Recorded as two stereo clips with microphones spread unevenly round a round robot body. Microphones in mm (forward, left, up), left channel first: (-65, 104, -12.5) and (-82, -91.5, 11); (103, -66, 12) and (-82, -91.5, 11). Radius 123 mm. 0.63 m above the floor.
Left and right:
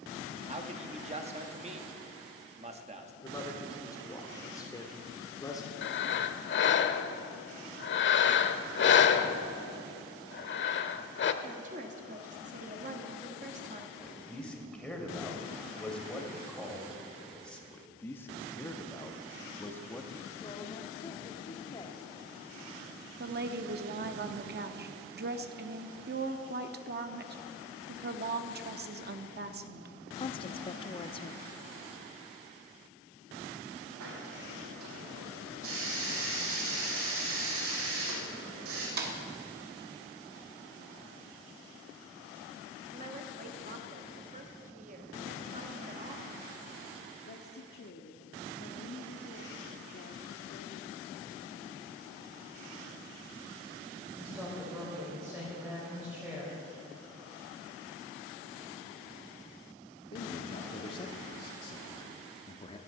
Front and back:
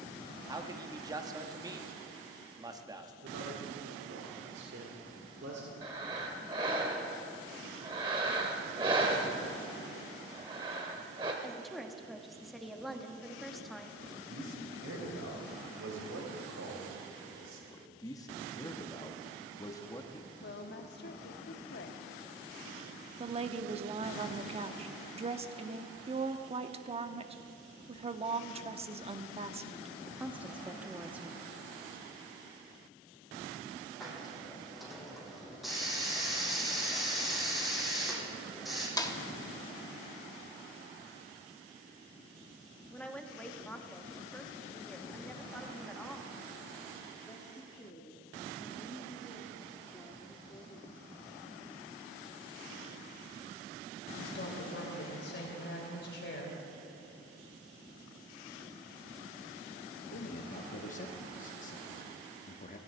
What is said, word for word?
How can you be just unto me? Must thou. And a tourist approaches the city of London for the first time. What D C cared about was what they called what D C cared about was what they The lady was lying on her couch, dressed in a pure white garment, with her long tresses unfastened. Constance bent towards her. When I went to West Boston, the first few years, I never thought of him at all. That's situated. He started working and sank back in his chair. They may have got better settings somewhere, and perhaps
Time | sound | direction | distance
0.5 | a man speaking | 125° right | 1.1 m
3.2 | a man speaking | 155° left | 1.5 m
5.8 | breathing | 115° left | 0.8 m
11.4 | a woman speaking | 85° right | 1.2 m
14.0 | a man speaking | 170° left | 2.5 m
17.7 | a man speaking | 45° left | 0.8 m
20.4 | a woman speaking | 20° left | 1.0 m
23.2 | a woman speaking | 120° right | 0.9 m
30.2 | a woman speaking | 110° left | 0.6 m
34.0 | a hiss | 80° right | 5 m
39.0 | a snare drum | 60° right | 1.2 m
42.9 | a woman speaking | 70° right | 1.2 m
47.2 | a woman speaking | 80° left | 0.9 m
54.2 | a woman speaking | 10° right | 3.5 m
60.1 | a man speaking | 40° left | 0.7 m